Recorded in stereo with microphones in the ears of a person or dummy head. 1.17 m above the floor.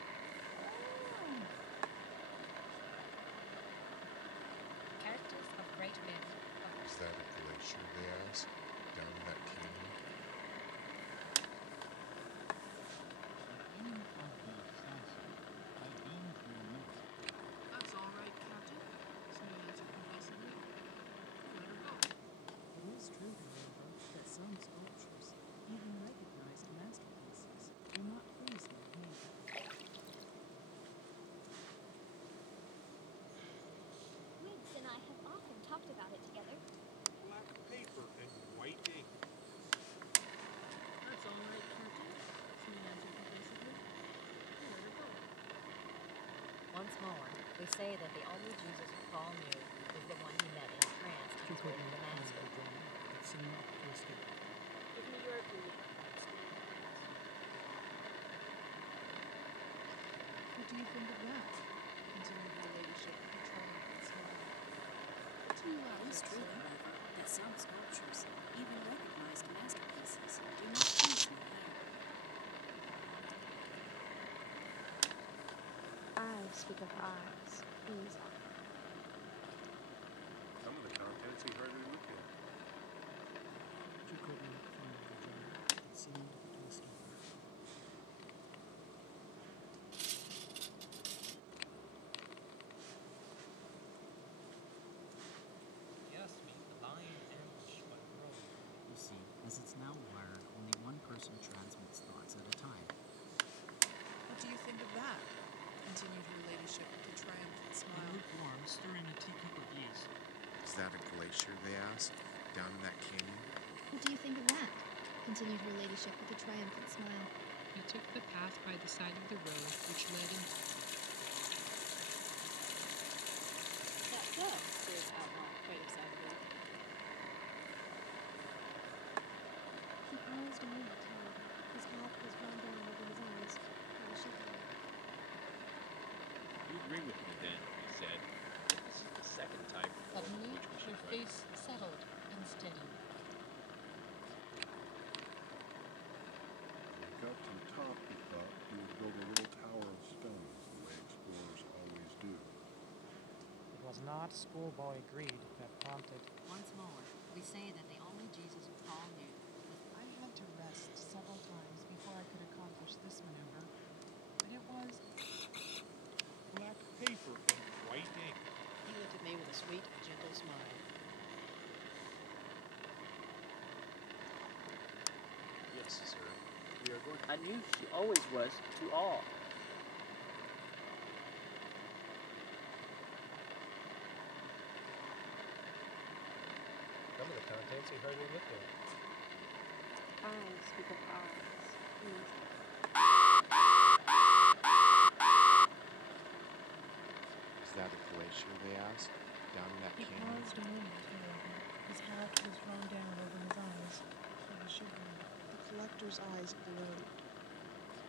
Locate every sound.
0.5 s a cat meowing: 40° right (ahead or behind); by 1.6 s 65° right (ahead or behind)
5.0 s a woman speaking: 55° left (ahead or behind)
6.8 s a man speaking: 55° left (ahead or behind)
13.5 s a man speaking: 30° left (ahead or behind)
17.7 s a woman speaking: 90° left
22.7 s a woman speaking: 65° left (ahead or behind)
29.5 s a splash: 10° left (ahead or behind)
34.4 s a woman speaking: 30° right (ahead or behind)
37.2 s a man speaking: 55° left (ahead or behind)
41.0 s a woman speaking: 55° left (ahead or behind)
46.7 s a woman speaking: 5° left (ahead or behind)
51.5 s a man speaking: 45° right (ahead or behind)
54.9 s a woman speaking: 10° right (ahead or behind)
60.6 s a woman speaking: 55° right (ahead or behind)
65.9 s a woman speaking: 80° left
70.8 s chewing: 5° right (ahead or behind)
76.2 s a woman speaking: 15° left (ahead or behind)
80.6 s a man speaking: 70° right (ahead or behind)
84.1 s a man speaking: 80° left
89.9 s cutlery clinking: 40° right (ahead or behind)
96.0 s a man speaking: 50° right (ahead or behind)
98.9 s a man speaking: 65° left (ahead or behind)
104.3 s a woman speaking: 70° right (ahead or behind)
107.9 s a man speaking: 60° left (ahead or behind)
110.6 s a man speaking: 55° left (ahead or behind)
113.9 s a woman speaking: 50° right (ahead or behind)
117.8 s a woman speaking: 50° right (ahead or behind)
119.5 s a running tap: 50° left (ahead or behind)
124.1 s a woman speaking: 35° right (ahead or behind)
130.1 s a woman speaking: 15° left (ahead or behind)
136.7 s a man speaking: 10° right (ahead or behind)
140.1 s a woman speaking: 30° left (ahead or behind)
146.9 s a man speaking: 60° right (ahead or behind)
153.7 s a man speaking: 15° right (ahead or behind)
156.5 s a woman speaking: centre (ahead or behind)
159.9 s a woman speaking: 20° right (ahead or behind)
165.2 s a drill: 35° left (ahead or behind)
166.5 s a man speaking: 35° right (ahead or behind)
168.9 s a man speaking: 40° right (ahead or behind)
175.7 s a man speaking: 25° left (ahead or behind)
177.3 s a man speaking: 15° left (ahead or behind)
187.2 s a man speaking: 25° left (ahead or behind)
190.2 s a woman speaking: 15° left (ahead or behind)
192.9 s an alarm: 5° left (ahead or behind)
197.6 s a man speaking: 25° right (ahead or behind)
200.0 s a woman speaking: 40° right (ahead or behind)
205.5 s a woman speaking: 35° right (ahead or behind)